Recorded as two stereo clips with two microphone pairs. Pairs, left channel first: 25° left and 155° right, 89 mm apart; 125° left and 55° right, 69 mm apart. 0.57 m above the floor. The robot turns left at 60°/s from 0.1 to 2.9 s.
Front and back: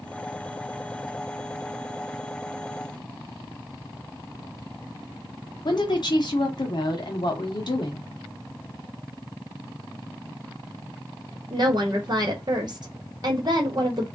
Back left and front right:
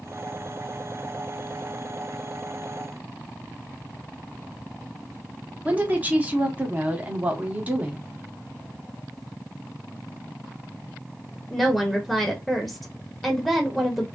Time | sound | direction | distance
5.7 | a woman speaking | 10° left | 1.1 m
11.5 | a woman speaking | 145° right | 1.0 m